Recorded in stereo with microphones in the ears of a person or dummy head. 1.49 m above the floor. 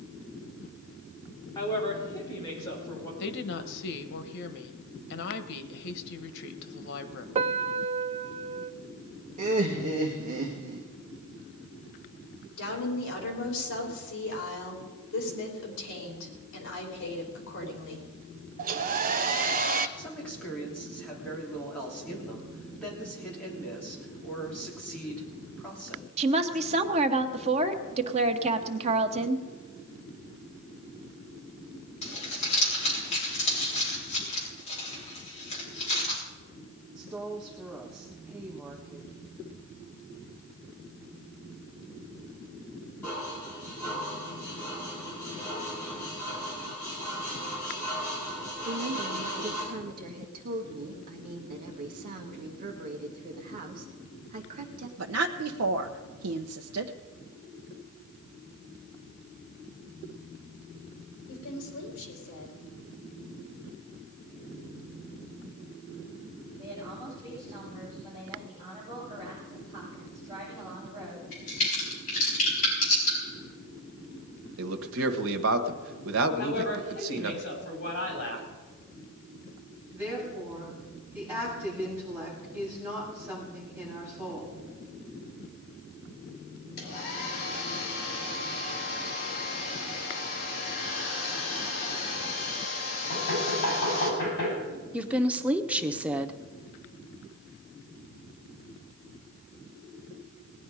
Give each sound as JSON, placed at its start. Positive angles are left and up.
{"t": 1.6, "sound": "a woman speaking", "side_deg": 25, "distance_m": 3.5}
{"t": 3.2, "sound": "a woman speaking", "side_deg": 65, "distance_m": 1.2}
{"t": 7.3, "sound": "a piano", "side_deg": -35, "distance_m": 0.6}
{"t": 9.4, "sound": "laughter", "side_deg": -40, "distance_m": 1.8}
{"t": 12.6, "sound": "a woman speaking", "side_deg": 70, "distance_m": 3.5}
{"t": 18.6, "sound": "a hair dryer", "side_deg": -45, "distance_m": 0.6}
{"t": 20.0, "sound": "a man speaking", "side_deg": 10, "distance_m": 3.0}
{"t": 26.2, "sound": "a woman speaking", "side_deg": -40, "distance_m": 1.0}
{"t": 32.0, "sound": "crumpling", "side_deg": 35, "distance_m": 3.5}
{"t": 37.0, "sound": "a woman speaking", "side_deg": -5, "distance_m": 1.7}
{"t": 43.0, "sound": "dishes clattering", "side_deg": 15, "distance_m": 7.0}
{"t": 48.6, "sound": "a woman speaking", "side_deg": -40, "distance_m": 1.7}
{"t": 55.0, "sound": "a woman speaking", "side_deg": -85, "distance_m": 0.8}
{"t": 61.3, "sound": "a woman speaking", "side_deg": 70, "distance_m": 3.0}
{"t": 66.6, "sound": "a woman speaking", "side_deg": -15, "distance_m": 7.5}
{"t": 71.3, "sound": "a crack", "side_deg": 45, "distance_m": 5.5}
{"t": 74.6, "sound": "a man speaking", "side_deg": -80, "distance_m": 1.4}
{"t": 76.4, "sound": "a woman speaking", "side_deg": 70, "distance_m": 5.5}
{"t": 79.9, "sound": "a woman speaking", "side_deg": -10, "distance_m": 8.5}
{"t": 86.8, "sound": "a hair dryer", "side_deg": 60, "distance_m": 3.5}
{"t": 93.1, "sound": "knocking", "side_deg": 65, "distance_m": 9.0}
{"t": 94.9, "sound": "a woman speaking", "side_deg": -10, "distance_m": 0.9}